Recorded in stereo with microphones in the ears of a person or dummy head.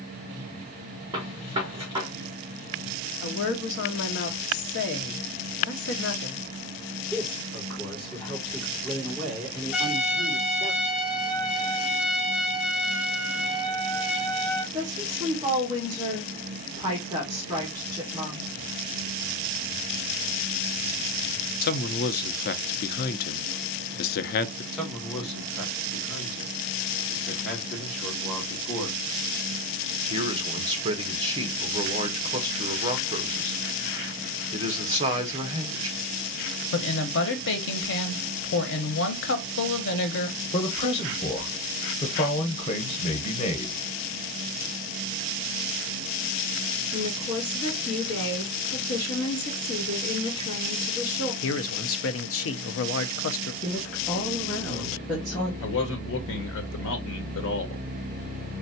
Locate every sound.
1.1 s a gunshot: 20° right (ahead or behind), 1.5 m
3.2 s a woman speaking: 65° left (ahead or behind), 1.2 m
7.1 s a man speaking: 5° left (ahead or behind), 3 m
9.7 s a trumpet: centre (ahead or behind), 1.3 m
14.7 s a woman speaking: 15° right (ahead or behind), 1.6 m
21.6 s a man speaking: 50° left (ahead or behind), 0.5 m
24.7 s a man speaking: centre (ahead or behind), 1.6 m
30.1 s a man speaking: 25° right (ahead or behind), 1.0 m
36.7 s a woman speaking: 60° left (ahead or behind), 1.0 m
40.5 s a man speaking: 30° left (ahead or behind), 0.9 m
46.9 s a woman speaking: 75° left (ahead or behind), 2.5 m
51.4 s a man speaking: 70° left (ahead or behind), 0.6 m
53.6 s a woman speaking: 5° left (ahead or behind), 1.9 m
55.6 s a man speaking: 85° left, 1.2 m